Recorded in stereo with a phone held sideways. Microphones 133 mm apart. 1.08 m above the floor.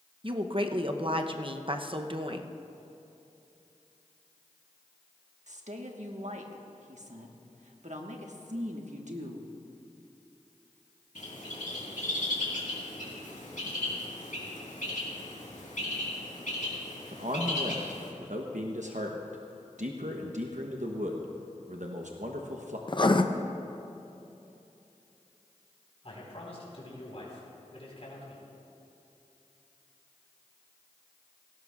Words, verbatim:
You will greatly oblige me by so doing. Stay if you like, he said, but I'll make a scene if you do. On he went, without being disheartened, deeper and deeper into the wood, where the most wonderful flowers. I have promised to be your wife, but it cannot be.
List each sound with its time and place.
0.2 s a woman speaking: 40° right (ahead or behind), 0.7 m
5.5 s a woman speaking: 65° right (ahead or behind), 1.3 m
11.2 s a bird: 80° left, 3 m
17.1 s a man speaking: 65° right (ahead or behind), 0.9 m
22.9 s writing: 40° left (ahead or behind), 0.5 m
26.0 s a man speaking: 50° left (ahead or behind), 4.5 m